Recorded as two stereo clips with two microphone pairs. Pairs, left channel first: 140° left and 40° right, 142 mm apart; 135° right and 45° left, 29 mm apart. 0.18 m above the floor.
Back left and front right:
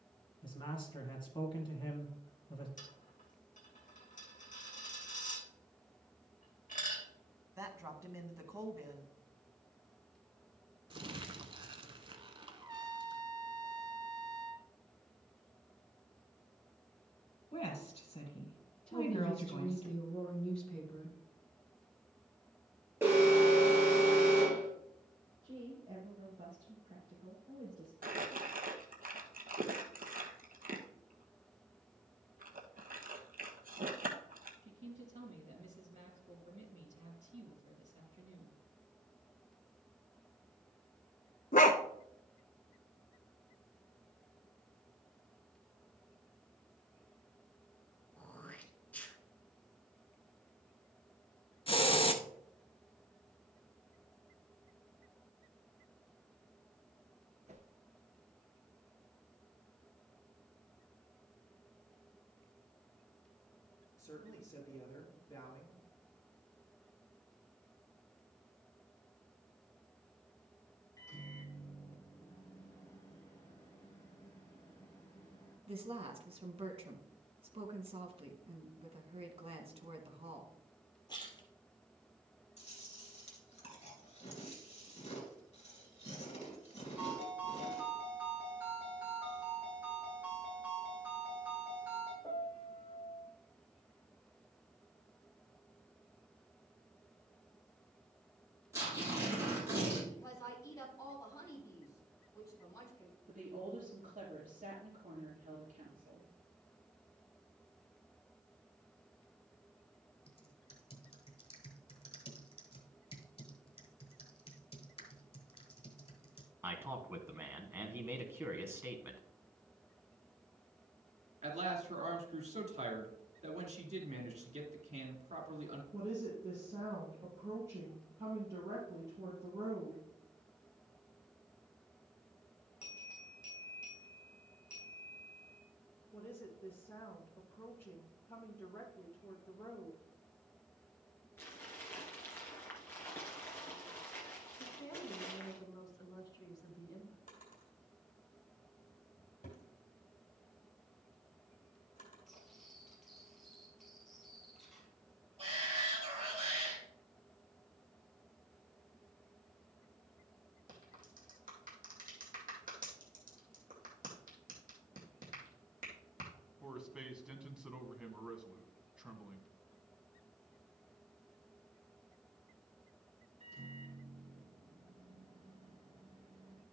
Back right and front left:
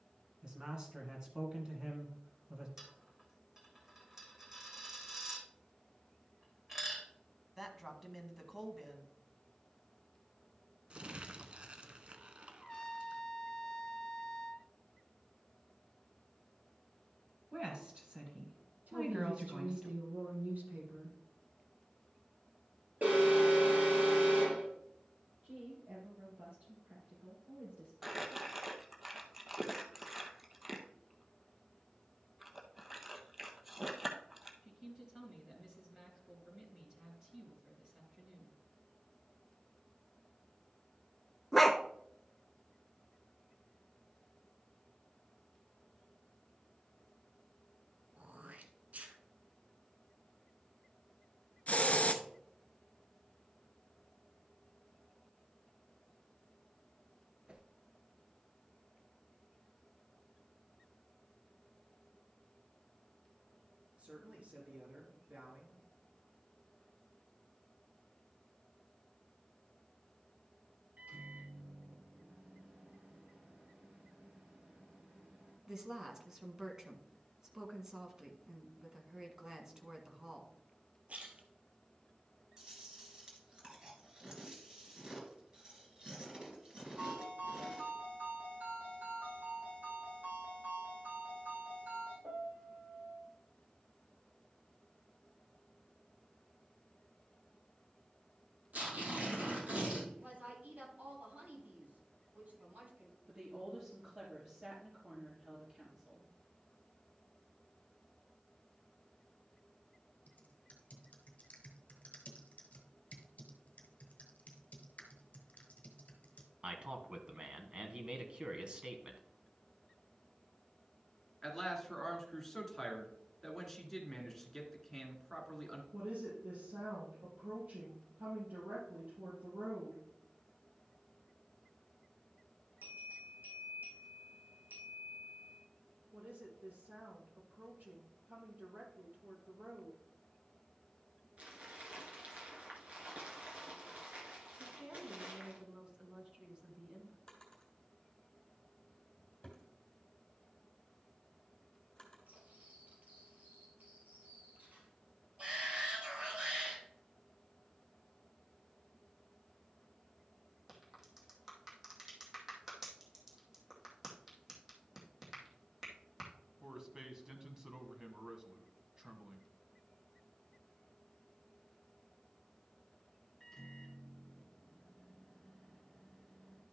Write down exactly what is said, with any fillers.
His master had spoken to him of a... That dropped him into the coal bin. West, said he. Tell me girls you're going to read the Aurora newspaper. G, ever robust and practical, always disciplined. He came to tell me that Missus Max will permit me to have tea with her this afternoon. Certainly, said the other, bowing. This last was from Bertram, spoken softly and with a hurried glance toward the hall. The oldest and cleverest sat in the corner and held counsel. I talked with the man, and he made a curious statement. At last, her arms grew so tired that when she did manage to get the can properly un- What is it, this sound, approaching, coming directly toward the road? What is it, this sound, approaching, coming directly toward the road? His family was one of the most illustrious of the Empire. For a space, Denton stood over him irresolute, trembling.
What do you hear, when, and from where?
0.4 s a man speaking: 100° left, 2 m
2.8 s a dropped coin: 115° left, 2.5 m
7.6 s a man speaking: 40° right, 1.1 m
10.9 s crumpling: straight ahead, 0.7 m
12.6 s a trumpet: 85° right, 0.5 m
17.5 s a woman speaking: 100° left, 3 m
18.9 s a woman speaking: 55° left, 4.5 m
23.0 s an alarm: 30° left, 4.5 m
25.4 s a woman speaking: 15° left, 3.5 m
28.0 s crumpling: 40° right, 1.1 m
34.6 s a woman speaking: 20° right, 3.5 m
41.5 s a dog barking: 135° left, 0.8 m
48.2 s throat clearing: 60° left, 0.9 m
51.7 s a hiss: 175° right, 0.7 m
57.5 s a whoosh: 15° right, 0.9 m
64.0 s a man speaking: 75° left, 3.5 m
71.0 s a microwave: 70° left, 2.5 m
75.7 s a woman speaking: 25° right, 1.5 m
81.1 s a splash: 80° left, 1.3 m
82.6 s chewing: 105° left, 3 m
87.0 s a ringtone: 35° left, 5 m
92.2 s a piano: 70° left, 3.5 m
98.7 s tearing paper: 30° left, 5 m
100.1 s a woman speaking: 70° left, 5 m
103.3 s a woman speaking: 20° right, 3 m
110.3 s typing on a keyboard: 175° right, 1.3 m
116.6 s a man speaking: 20° left, 1.2 m
121.4 s a man speaking: 55° right, 1.8 m
125.9 s a woman speaking: 25° left, 4 m
132.8 s a bell: 40° left, 4.5 m
136.1 s a woman speaking: 65° left, 3.5 m
141.4 s crumpling: 70° left, 2.5 m
144.6 s a woman speaking: 90° left, 1.8 m
147.3 s a drawer: 155° left, 2.5 m
152.3 s cutlery clinking: 50° left, 3 m
155.4 s a shout: straight ahead, 4 m
160.7 s a crack: 35° right, 2 m
166.6 s a man speaking: 30° left, 1.0 m
173.4 s a microwave: 65° right, 2.5 m